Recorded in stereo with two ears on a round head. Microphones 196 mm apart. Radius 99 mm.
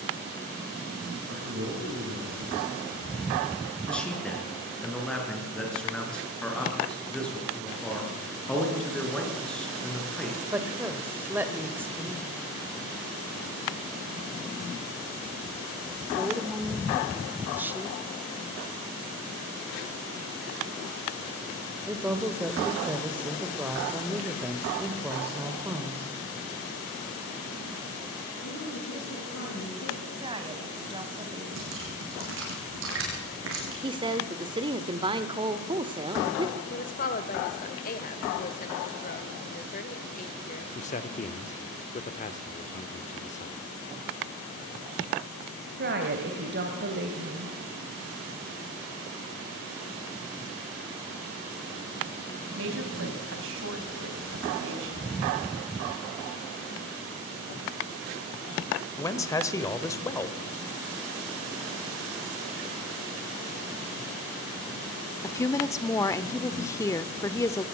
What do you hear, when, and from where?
1.3 s a man speaking: 50° right (ahead or behind), 5.5 m
3.9 s a man speaking: 5° left (ahead or behind), 5 m
10.5 s a woman speaking: 10° right (ahead or behind), 2 m
16.1 s a woman speaking: 10° right (ahead or behind), 1.1 m
21.9 s a woman speaking: 10° right (ahead or behind), 1.5 m
28.4 s a woman speaking: 65° left (ahead or behind), 10 m
30.2 s a woman speaking: 25° right (ahead or behind), 2.5 m
31.5 s dripping: 60° right (ahead or behind), 5.5 m
33.8 s a woman speaking: 20° right (ahead or behind), 1.2 m
36.7 s a woman speaking: 40° left (ahead or behind), 1.6 m
40.8 s a man speaking: 35° left (ahead or behind), 0.9 m
45.8 s a woman speaking: 50° right (ahead or behind), 2 m
52.5 s a woman speaking: 60° right (ahead or behind), 3.5 m
59.0 s a man speaking: 15° left (ahead or behind), 1.5 m
65.2 s a woman speaking: 15° left (ahead or behind), 0.8 m